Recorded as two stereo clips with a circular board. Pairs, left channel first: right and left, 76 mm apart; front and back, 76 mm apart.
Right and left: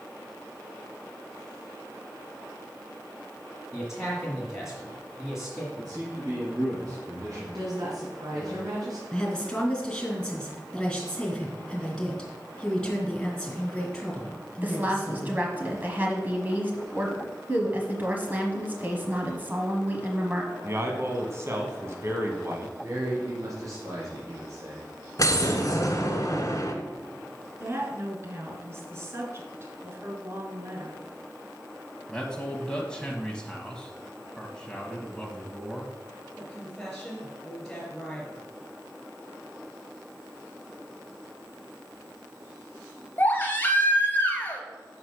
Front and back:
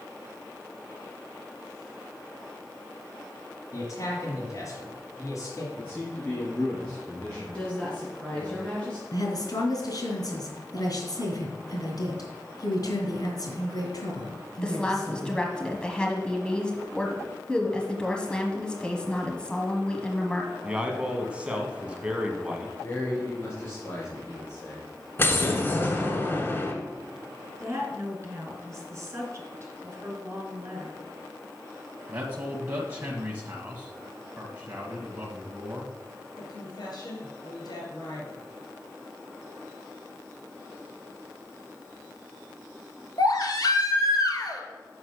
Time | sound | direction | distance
3.7 | a man speaking | 5° left | 2 m
5.8 | a man speaking | 65° left | 3.5 m
7.5 | a woman speaking | 75° left | 2.5 m
9.1 | a woman speaking | 10° right | 3 m
14.6 | a woman speaking | 65° left | 1.1 m
20.6 | a man speaking | 115° left | 1.4 m
22.8 | a man speaking | 50° left | 3 m
25.2 | an explosion | 55° right | 1.2 m
27.6 | a woman speaking | 135° left | 3 m
32.1 | a man speaking | 160° right | 1.0 m
36.4 | a woman speaking | straight ahead | 3 m
43.2 | a baby crying | 25° right | 1.2 m